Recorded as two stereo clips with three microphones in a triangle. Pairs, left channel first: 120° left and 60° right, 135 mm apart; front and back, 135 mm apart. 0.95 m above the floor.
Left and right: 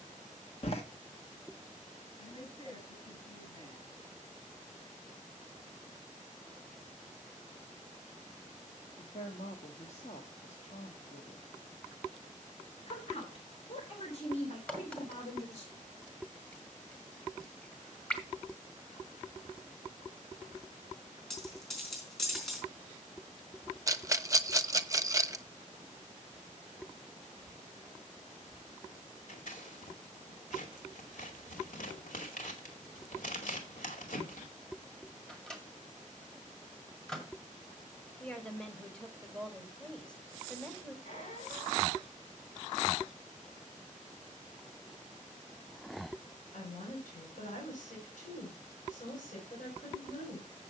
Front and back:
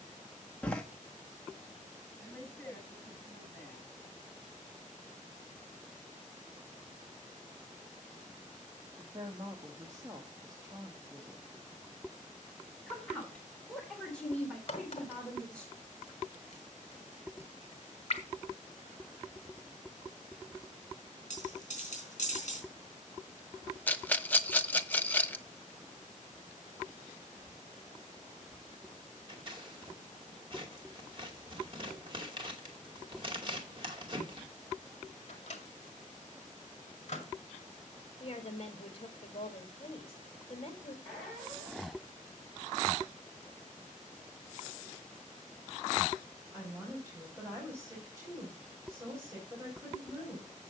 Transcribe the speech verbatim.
Fair Noble herself was trying to do it. Come out! Whatever do you mean by thinking about him with We are the men who took the golden fleece. The men who... I wanted to, but I was sick too. So sick that I couldn't move.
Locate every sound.
0.6 s a door slam: 80° left, 1.2 m
2.2 s a man speaking: 70° left, 8 m
9.0 s a woman speaking: 120° left, 1.3 m
12.9 s a woman speaking: 80° left, 3 m
14.7 s a crack: 40° left, 1.7 m
21.3 s a dropped coin: 30° left, 4 m
23.9 s a rattle: 55° right, 0.6 m
29.3 s scissors: 125° left, 2.5 m
35.3 s a microwave: 35° left, 2 m
38.2 s a woman speaking: 40° left, 2 m
41.0 s a squeak: 85° left, 4.5 m
46.5 s a woman speaking: 110° left, 5.5 m